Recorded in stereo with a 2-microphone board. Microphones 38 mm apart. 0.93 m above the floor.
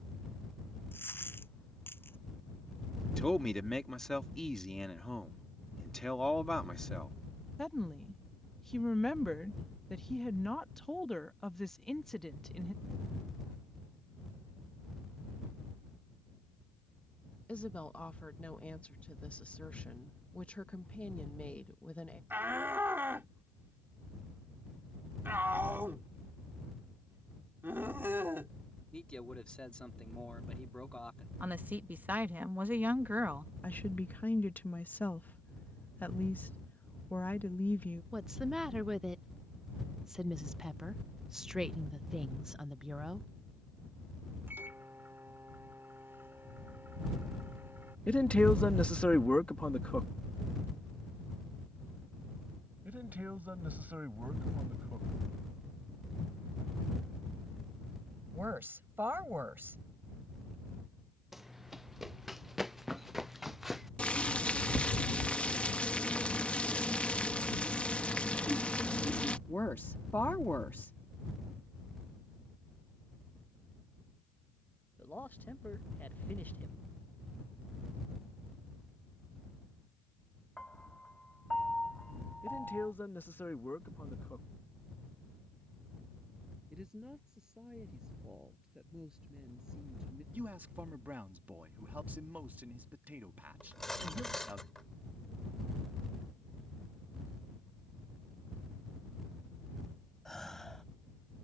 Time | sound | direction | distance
0.9 | a dropped coin | 80° left | ?
3.2 | a man speaking | 15° left (ahead or behind) | ?
7.6 | a woman speaking | 10° left (ahead or behind) | ?
17.5 | a woman speaking | 35° left (ahead or behind) | ?
22.3 | a shout | 75° right (ahead or behind) | ?
28.9 | a man speaking | 30° left (ahead or behind) | ?
31.4 | a woman speaking | 50° right (ahead or behind) | ?
33.6 | a woman speaking | 55° left (ahead or behind) | ?
38.1 | a woman speaking | 15° right (ahead or behind) | ?
44.5 | a microwave | 80° right | ?
48.1 | a man speaking | 35° left (ahead or behind) | ?
52.9 | a man speaking | 50° right (ahead or behind) | ?
58.3 | a woman speaking | 70° right (ahead or behind) | ?
61.3 | running footsteps | 5° right (ahead or behind) | ?
64.0 | boiling | 35° left (ahead or behind) | ?
69.5 | a woman speaking | 75° left (ahead or behind) | ?
75.0 | a man speaking | 50° left (ahead or behind) | ?
80.6 | a piano | 30° left (ahead or behind) | ?
82.4 | a man speaking | 65° left (ahead or behind) | ?
86.7 | a woman speaking | 15° right (ahead or behind) | ?
90.3 | a man speaking | 50° right (ahead or behind) | ?
93.6 | cutlery clinking | 10° left (ahead or behind) | ?
100.2 | a gasp | 10° left (ahead or behind) | ?